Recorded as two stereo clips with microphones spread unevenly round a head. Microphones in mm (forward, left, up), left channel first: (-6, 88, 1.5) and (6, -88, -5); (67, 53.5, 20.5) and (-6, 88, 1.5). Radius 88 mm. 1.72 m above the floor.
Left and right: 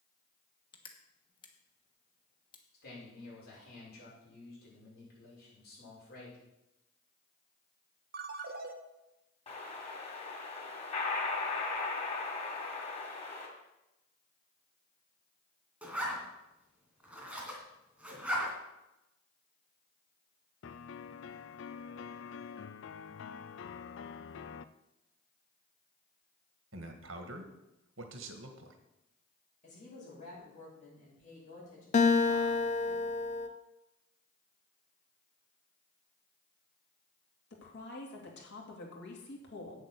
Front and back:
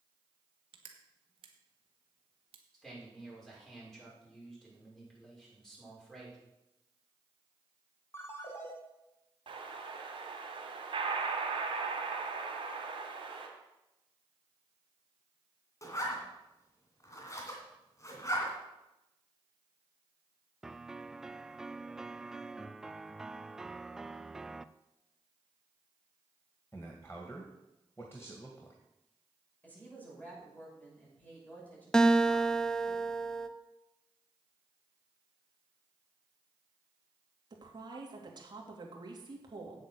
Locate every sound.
0.7 s crushing: 155° left, 1.4 m
2.7 s a man speaking: 60° left, 7 m
8.1 s a ringtone: 75° right, 1.0 m
9.5 s an explosion: 145° left, 2.5 m
15.8 s a zipper: 5° right, 2.5 m
20.6 s a piano: 70° left, 0.5 m
26.7 s a man speaking: 100° right, 1.7 m
29.6 s a woman speaking: 45° left, 6.5 m
31.9 s a guitar: 50° left, 0.8 m
37.5 s a woman speaking: 120° left, 2.5 m